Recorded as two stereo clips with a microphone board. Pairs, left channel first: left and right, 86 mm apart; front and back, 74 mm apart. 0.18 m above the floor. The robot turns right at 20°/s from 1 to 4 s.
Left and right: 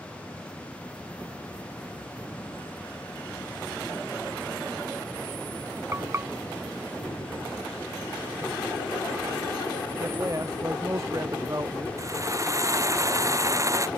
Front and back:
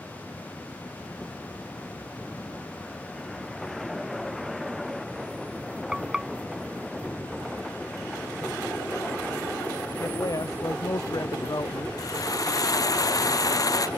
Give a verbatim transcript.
At last, like most rapid development,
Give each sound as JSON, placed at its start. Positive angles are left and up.
{"t": 5.9, "sound": "frying", "azimuth_deg": -105}
{"t": 10.0, "sound": "a man speaking", "azimuth_deg": -40}
{"t": 12.0, "sound": "a drill", "azimuth_deg": -40}